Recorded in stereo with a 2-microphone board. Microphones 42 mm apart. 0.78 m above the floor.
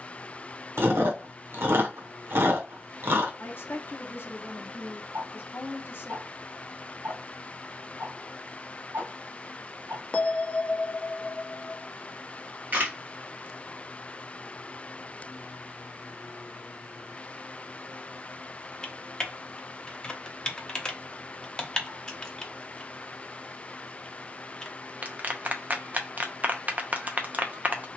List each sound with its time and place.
0.8 s chewing: 70° right (ahead or behind), 0.8 m
3.4 s a woman speaking: 60° left (ahead or behind), 0.8 m
5.1 s ticking: 75° right (ahead or behind), 2 m
10.1 s a bell: 30° left (ahead or behind), 0.8 m
12.7 s a camera shutter: 40° right (ahead or behind), 1.4 m
18.8 s typing on a keyboard: 15° left (ahead or behind), 0.7 m
25.0 s a clap: 35° right (ahead or behind), 0.6 m